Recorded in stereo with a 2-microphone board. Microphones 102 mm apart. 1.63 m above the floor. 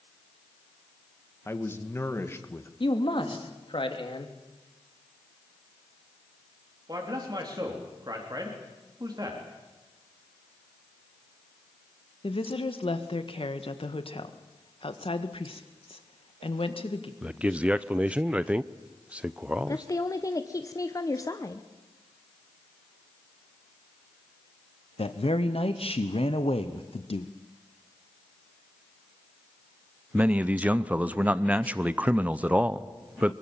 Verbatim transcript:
I was nourished with... You must, cried Anne. Why, bless my soul, cried Fred. Who's that? The visitors left their carriage at the hotel, outside the precincts, and went to the gate. That gives the explanation, I think, said Quarles. That's the only thing that keeps me from your side. That very night she ran away with the Duke. Many of these young fellows were not naturally criminals at all, but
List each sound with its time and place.
1.4 s a man speaking: 25° left (ahead or behind), 1.9 m
2.8 s a man speaking: 55° left (ahead or behind), 2.5 m
6.9 s a man speaking: 40° right (ahead or behind), 3.5 m
12.2 s a woman speaking: 65° left (ahead or behind), 1.6 m
17.2 s a man speaking: 10° right (ahead or behind), 0.6 m
19.7 s a woman speaking: 35° left (ahead or behind), 1.0 m
25.0 s a man speaking: 70° left (ahead or behind), 0.9 m
30.1 s a man speaking: 15° right (ahead or behind), 0.7 m